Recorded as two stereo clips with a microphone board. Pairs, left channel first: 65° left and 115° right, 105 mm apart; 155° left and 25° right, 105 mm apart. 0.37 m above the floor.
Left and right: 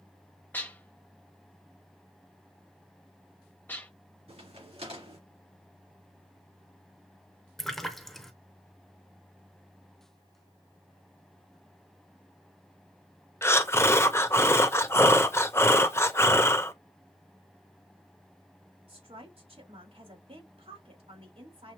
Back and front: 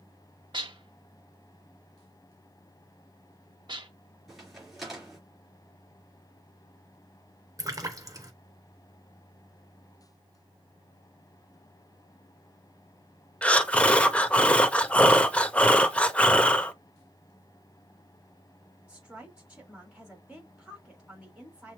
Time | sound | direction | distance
0.5 | dishes clattering | straight ahead | 1.3 m
4.3 | a crack | 110° right | 4 m
7.6 | a splash | 15° right | 0.8 m
13.4 | breathing | 95° left | 0.7 m
18.9 | a woman speaking | 105° right | 4 m